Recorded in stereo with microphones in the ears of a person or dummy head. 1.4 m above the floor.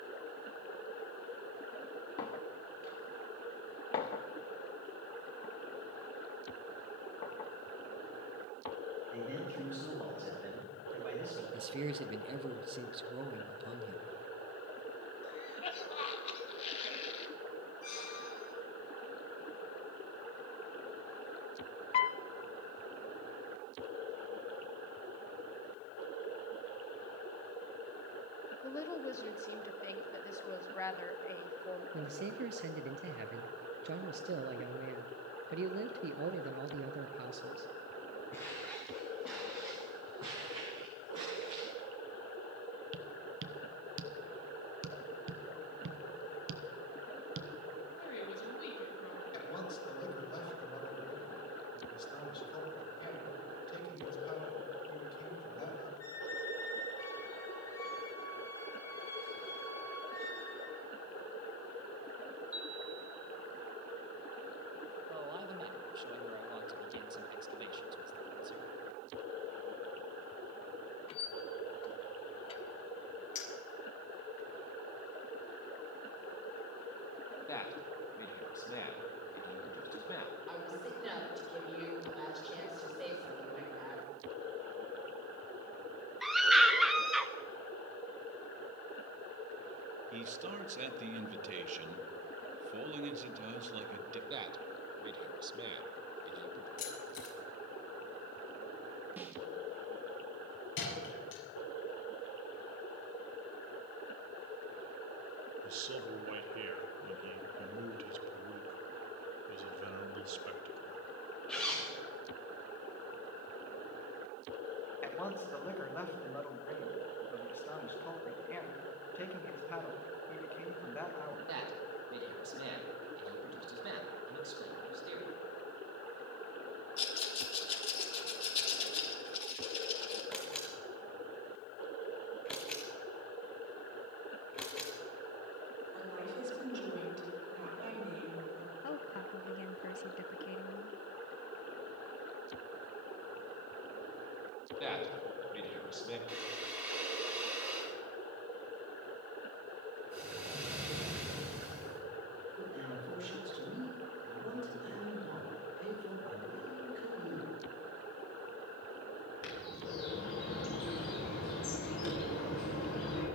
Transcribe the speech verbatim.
His fears had been ever since growing upon him. The little wizard seemed to think that this was rather a form. When the Savior ascended into heaven, John was still a young man, but he lived to be older than all the other apostles. That made Harris mad, and he introduced his map. I was sick enough to give you the last chance to say something like that. He starts at the invitation, falling as he does like a dip. That made Harris mad, and he The silver white hair, when he removed his peruke, was a venerable spectacle. At once the liquor left the muddled brain of the astonished culprit, and, taking his paddle, he became from that hour. That made Harris mad, and he produced his map and explained his theory. That made Harris mad. Unfortunate to me, I want to end on painful and inconvenient.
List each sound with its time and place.
2.2 s a clink: 20° left (ahead or behind), 0.7 m
9.1 s a man speaking: 15° right (ahead or behind), 3.5 m
11.5 s a man speaking: 30° right (ahead or behind), 0.8 m
15.2 s a cough: 35° left (ahead or behind), 0.7 m
17.8 s a squeak: 45° left (ahead or behind), 3 m
21.9 s a piano: 35° left (ahead or behind), 0.5 m
28.6 s a woman speaking: 10° left (ahead or behind), 0.8 m
31.9 s a man speaking: 55° right (ahead or behind), 0.6 m
38.3 s footsteps: 10° left (ahead or behind), 4.5 m; by 41.7 s 45° right (ahead or behind), 6 m
42.9 s tapping: 70° right (ahead or behind), 0.8 m
48.0 s a woman speaking: 75° left (ahead or behind), 2 m
49.3 s a man speaking: 30° left (ahead or behind), 6.5 m
56.0 s a squeak: 15° left (ahead or behind), 3.5 m
62.5 s a chime: 10° right (ahead or behind), 0.9 m
65.1 s a man speaking: 25° right (ahead or behind), 1.4 m
71.1 s a squeak: 35° left (ahead or behind), 1.1 m
73.3 s a clink: 45° left (ahead or behind), 6 m
77.5 s a man speaking: 15° left (ahead or behind), 1.6 m
80.5 s a woman speaking: 5° right (ahead or behind), 6 m
86.2 s a scream: 5° right (ahead or behind), 1.2 m
90.1 s a man speaking: 40° right (ahead or behind), 1.2 m
94.3 s a man speaking: 25° right (ahead or behind), 0.9 m
96.8 s keys jangling: 45° left (ahead or behind), 7 m
99.2 s a snare drum: 10° right (ahead or behind), 2.0 m
100.8 s a thud: 70° left (ahead or behind), 6 m
105.6 s a man speaking: 80° right, 1.4 m
111.5 s a zipper: centre (ahead or behind), 4 m
115.0 s a man speaking: 10° left (ahead or behind), 1.8 m
121.5 s a man speaking: 75° right (ahead or behind), 2.5 m
127.0 s a rattle: 35° left (ahead or behind), 5 m
130.3 s a camera shutter: 5° left (ahead or behind), 1.9 m
135.9 s a woman speaking: 65° right (ahead or behind), 7 m
138.8 s a woman speaking: 50° left (ahead or behind), 0.6 m
144.8 s a man speaking: 5° right (ahead or behind), 3.5 m
146.3 s breathing: 10° right (ahead or behind), 4.5 m
152.6 s a man speaking: 70° right (ahead or behind), 5 m
159.4 s a bird: 80° left, 5 m